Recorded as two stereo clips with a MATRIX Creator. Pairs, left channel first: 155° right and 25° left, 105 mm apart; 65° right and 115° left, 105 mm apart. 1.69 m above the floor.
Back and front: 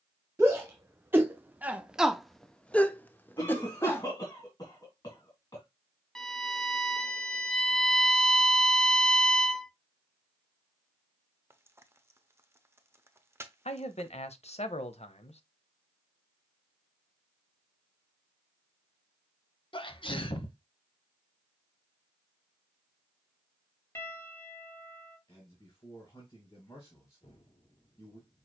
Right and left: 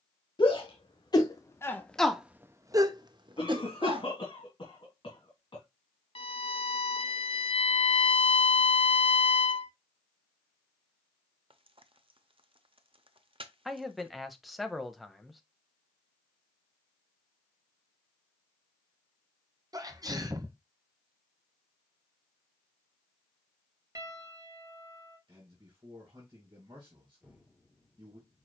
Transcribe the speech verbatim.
I have been asked several times. And before hunting the mussels, you would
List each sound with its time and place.
0.4 s a shout: 40° right, 1.2 m; by 4.0 s 135° left, 1.4 m
3.4 s a cough: 105° right, 1.7 m
6.2 s a violin: 70° right, 0.7 m
11.5 s frying: 90° left, 0.6 m
13.7 s a man speaking: 160° right, 0.8 m
19.7 s a sneeze: 165° left, 1.1 m
23.9 s a piano: 150° left, 1.4 m
25.3 s a man speaking: 155° left, 2 m
27.2 s an explosion: 155° right, 1.9 m